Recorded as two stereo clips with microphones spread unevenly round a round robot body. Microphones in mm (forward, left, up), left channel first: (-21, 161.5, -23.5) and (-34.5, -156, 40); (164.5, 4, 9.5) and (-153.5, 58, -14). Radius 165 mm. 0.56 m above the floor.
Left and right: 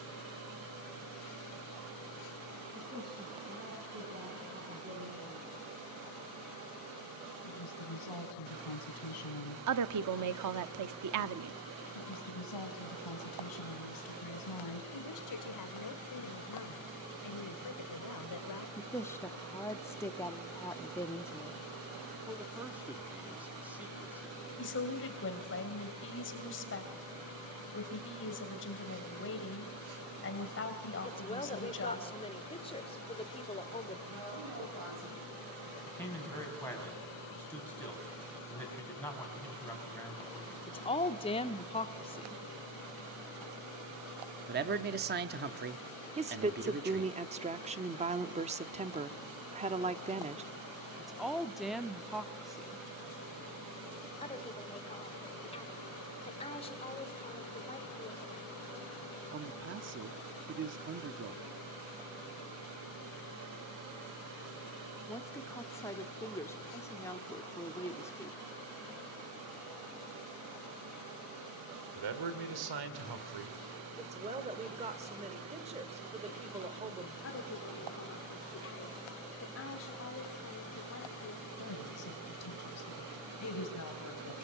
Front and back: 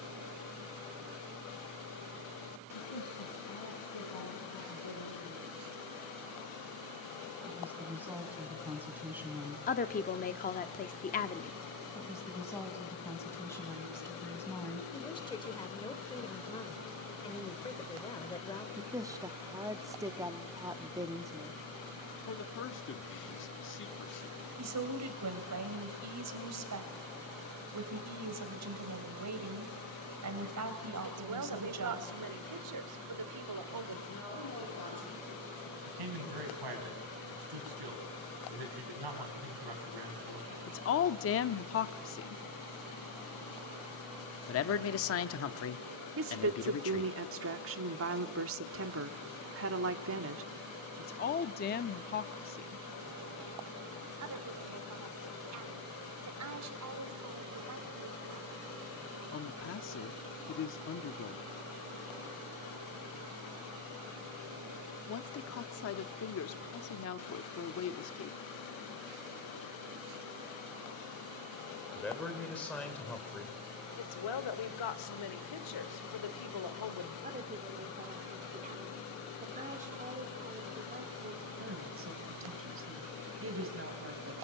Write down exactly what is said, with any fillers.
Other people may call that place the Avenue. It was the result of the consultation I experienced now. He wished her to have no freedom of mind, and he knew perfectly well that Ralph... He fished a hard stick out of the pot and bit into it. Well, the first of these, secrecy. He saluted Gwynplaine with ease and respect, with the ease of a gentleman in waiting, and without the awkwardness well of a judge. So many pictures for the people of Hogwarts. The king was very quiet, stood still, as if he did not want to interrupt the round of Hogwarts. It's all damn hypocrisy. But Edward made a sign to Humphrey. His fits of gloomy abstraction and violent bursts of temper had alike vanished. It's all damn hypocrisy. Other people may call it the Avenue, but I should always call it the White Field. On the passive, it is underground. Lefty caught sight of fingers pressing outward for a way of escape. But Edward made a sign to Humphrey. It's well that we've got so many pictures for the people at Hogwarts. Other people may call that place the Avenue, but I should always call it the White Field. Very simple teachers here. It is now hard that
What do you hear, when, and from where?
2.8 s a woman speaking: 15° right, 5 m; by 5.5 s 45° right, 6.5 m
7.4 s a woman speaking: 85° left, 4 m
9.7 s a woman speaking: 70° right, 0.9 m
11.9 s a woman speaking: 75° left, 4 m
14.9 s a woman speaking: 70° left, 1.7 m
18.8 s a woman speaking: 120° left, 0.9 m
22.3 s a man speaking: 5° left, 0.9 m
24.6 s a woman speaking: 135° left, 3 m
31.0 s a woman speaking: 155° left, 1.6 m
34.1 s a woman speaking: 60° right, 9 m
35.9 s a man speaking: 170° left, 5 m
40.7 s a woman speaking: 30° left, 0.9 m
44.5 s a man speaking: 35° right, 1.0 m
46.2 s a woman speaking: 165° right, 1.0 m
51.0 s a woman speaking: 20° left, 0.6 m
54.2 s a woman speaking: 150° left, 2 m
59.3 s a man speaking: 45° right, 0.7 m
65.1 s a woman speaking: 20° left, 1.1 m
72.0 s a man speaking: 95° right, 2.5 m
74.0 s a woman speaking: 15° right, 1.8 m
77.2 s a woman speaking: 110° left, 1.7 m
81.6 s a woman speaking: 120° left, 3.5 m